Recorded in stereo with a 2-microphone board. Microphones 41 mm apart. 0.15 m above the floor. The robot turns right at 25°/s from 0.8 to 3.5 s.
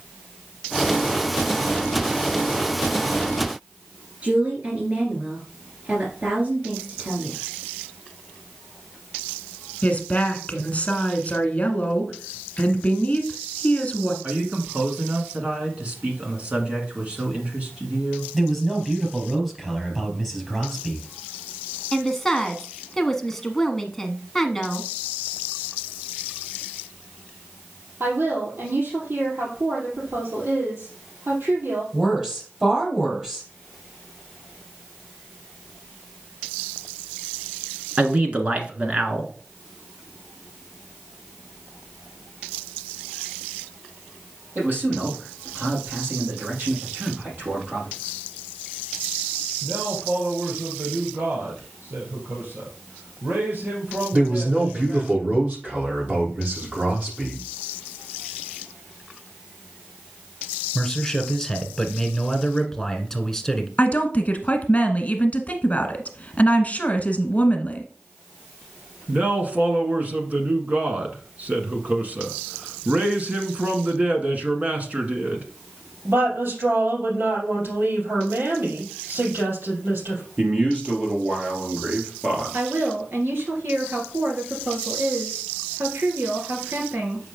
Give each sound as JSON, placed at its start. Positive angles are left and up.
{"t": 4.2, "sound": "a woman speaking", "side_deg": -35, "distance_m": 2.5}
{"t": 9.8, "sound": "a woman speaking", "side_deg": 35, "distance_m": 1.5}
{"t": 14.2, "sound": "a man speaking", "side_deg": -35, "distance_m": 2.0}
{"t": 18.3, "sound": "a man speaking", "side_deg": -10, "distance_m": 3.0}
{"t": 21.9, "sound": "a woman speaking", "side_deg": 10, "distance_m": 1.1}
{"t": 28.0, "sound": "a woman speaking", "side_deg": -65, "distance_m": 4.0}
{"t": 31.9, "sound": "a woman speaking", "side_deg": -20, "distance_m": 4.0}
{"t": 38.0, "sound": "a man speaking", "side_deg": -35, "distance_m": 1.4}
{"t": 44.5, "sound": "a man speaking", "side_deg": -45, "distance_m": 5.5}
{"t": 49.6, "sound": "a man speaking", "side_deg": -50, "distance_m": 3.0}
{"t": 54.1, "sound": "a man speaking", "side_deg": -35, "distance_m": 5.0}
{"t": 60.8, "sound": "a man speaking", "side_deg": 10, "distance_m": 1.3}
{"t": 63.8, "sound": "a woman speaking", "side_deg": 35, "distance_m": 1.2}
{"t": 69.1, "sound": "a man speaking", "side_deg": -35, "distance_m": 1.6}
{"t": 76.0, "sound": "a woman speaking", "side_deg": -70, "distance_m": 4.0}
{"t": 80.4, "sound": "a man speaking", "side_deg": -35, "distance_m": 3.5}
{"t": 82.5, "sound": "a woman speaking", "side_deg": -60, "distance_m": 3.0}